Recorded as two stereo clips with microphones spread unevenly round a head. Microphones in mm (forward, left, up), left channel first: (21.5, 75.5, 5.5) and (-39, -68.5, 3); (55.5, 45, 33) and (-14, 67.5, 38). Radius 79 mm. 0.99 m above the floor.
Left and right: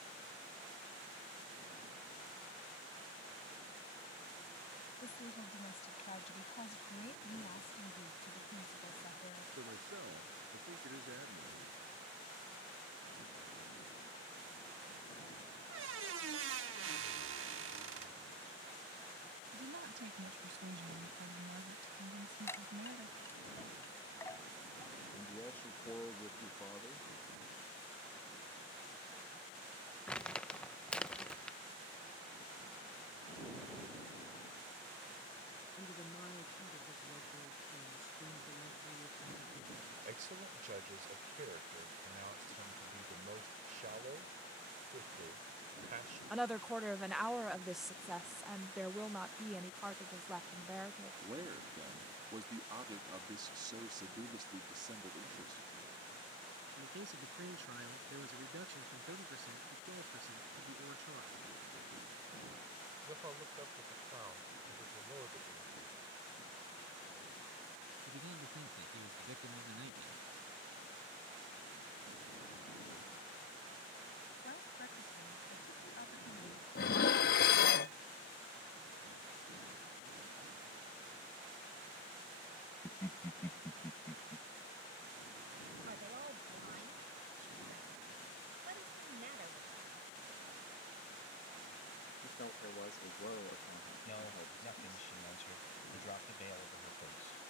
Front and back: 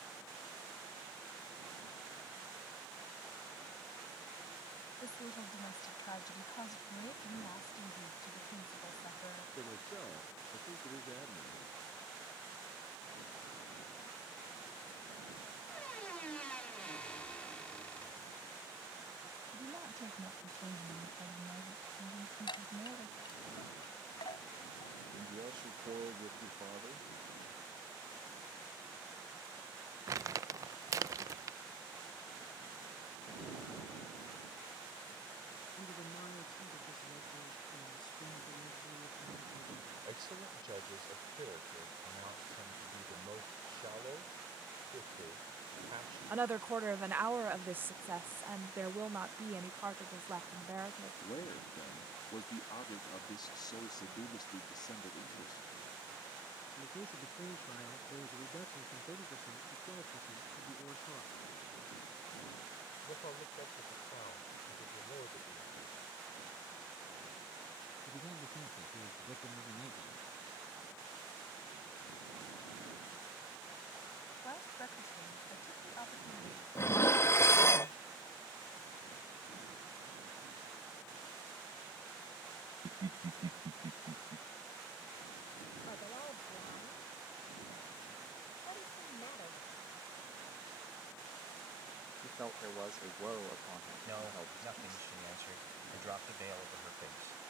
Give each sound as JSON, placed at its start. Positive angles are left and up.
{"t": 5.0, "sound": "a woman speaking", "azimuth_deg": 10}
{"t": 9.6, "sound": "a man speaking", "azimuth_deg": -95}
{"t": 15.7, "sound": "a squeak", "azimuth_deg": -100}
{"t": 19.5, "sound": "a woman speaking", "azimuth_deg": -130}
{"t": 22.5, "sound": "a chime", "azimuth_deg": -10}
{"t": 25.1, "sound": "a man speaking", "azimuth_deg": 145}
{"t": 30.1, "sound": "crumpling", "azimuth_deg": 150}
{"t": 35.8, "sound": "a woman speaking", "azimuth_deg": 0}
{"t": 40.0, "sound": "a man speaking", "azimuth_deg": -155}
{"t": 46.3, "sound": "a woman speaking", "azimuth_deg": 165}
{"t": 51.2, "sound": "a man speaking", "azimuth_deg": -50}
{"t": 56.8, "sound": "a man speaking", "azimuth_deg": -95}
{"t": 63.0, "sound": "a man speaking", "azimuth_deg": -45}
{"t": 68.1, "sound": "a man speaking", "azimuth_deg": -115}
{"t": 74.4, "sound": "a woman speaking", "azimuth_deg": 30}
{"t": 76.8, "sound": "dishes clattering", "azimuth_deg": 35}
{"t": 82.8, "sound": "laughter", "azimuth_deg": 145}
{"t": 85.9, "sound": "a woman speaking", "azimuth_deg": -70}
{"t": 92.2, "sound": "a man speaking", "azimuth_deg": 80}
{"t": 94.0, "sound": "a man speaking", "azimuth_deg": 115}